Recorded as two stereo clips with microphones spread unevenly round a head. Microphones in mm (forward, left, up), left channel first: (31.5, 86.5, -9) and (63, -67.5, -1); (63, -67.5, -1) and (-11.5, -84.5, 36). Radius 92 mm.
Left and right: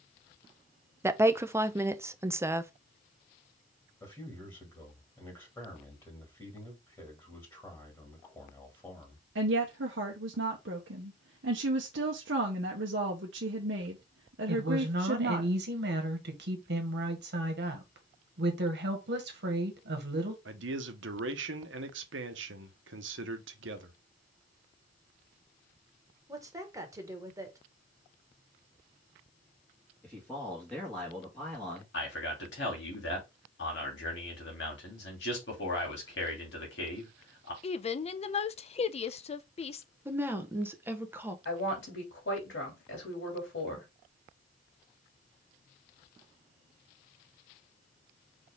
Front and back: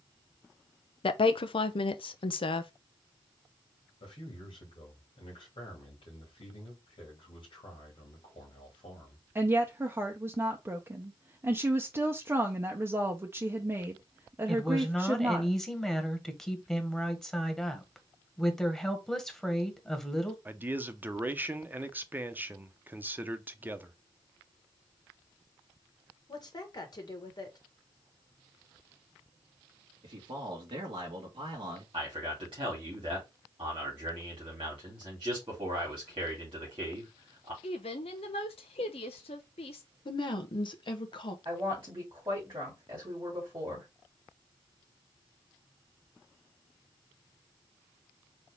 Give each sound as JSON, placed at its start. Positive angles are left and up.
{"t": 1.0, "sound": "a woman speaking", "azimuth_deg": -5, "distance_m": 0.6}
{"t": 4.0, "sound": "a man speaking", "azimuth_deg": 35, "distance_m": 2.0}
{"t": 9.3, "sound": "a woman speaking", "azimuth_deg": -110, "distance_m": 0.7}
{"t": 14.5, "sound": "a woman speaking", "azimuth_deg": -65, "distance_m": 1.4}
{"t": 20.4, "sound": "a man speaking", "azimuth_deg": -100, "distance_m": 0.9}
{"t": 26.3, "sound": "a woman speaking", "azimuth_deg": -5, "distance_m": 1.6}
{"t": 30.0, "sound": "a man speaking", "azimuth_deg": -175, "distance_m": 1.6}
{"t": 31.9, "sound": "a man speaking", "azimuth_deg": 135, "distance_m": 2.5}
{"t": 37.6, "sound": "a woman speaking", "azimuth_deg": 55, "distance_m": 0.5}
{"t": 40.0, "sound": "a woman speaking", "azimuth_deg": 0, "distance_m": 1.0}
{"t": 41.5, "sound": "a woman speaking", "azimuth_deg": 135, "distance_m": 2.5}